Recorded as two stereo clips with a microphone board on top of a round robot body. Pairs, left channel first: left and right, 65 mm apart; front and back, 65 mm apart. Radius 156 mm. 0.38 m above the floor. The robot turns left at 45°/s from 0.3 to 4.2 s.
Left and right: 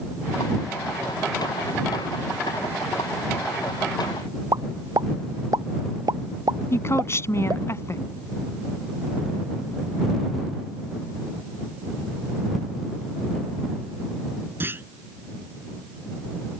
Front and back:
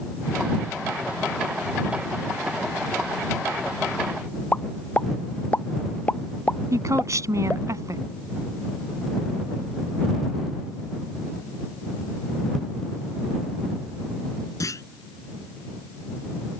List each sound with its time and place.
4.5 s a pop: 65° right
6.7 s a woman speaking: 140° left
14.6 s a clunk: 35° right